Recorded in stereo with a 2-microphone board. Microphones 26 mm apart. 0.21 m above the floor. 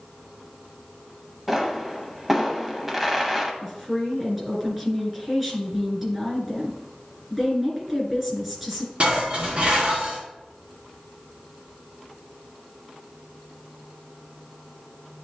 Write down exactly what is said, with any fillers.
A free and open communication being denied them, they make it their business to su-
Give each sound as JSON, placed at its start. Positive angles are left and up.
{"t": 1.5, "sound": "a pop", "side_deg": -5, "distance_m": 0.8}
{"t": 3.6, "sound": "a woman speaking", "side_deg": -10, "distance_m": 3.0}
{"t": 9.0, "sound": "dishes clattering", "side_deg": -50, "distance_m": 1.6}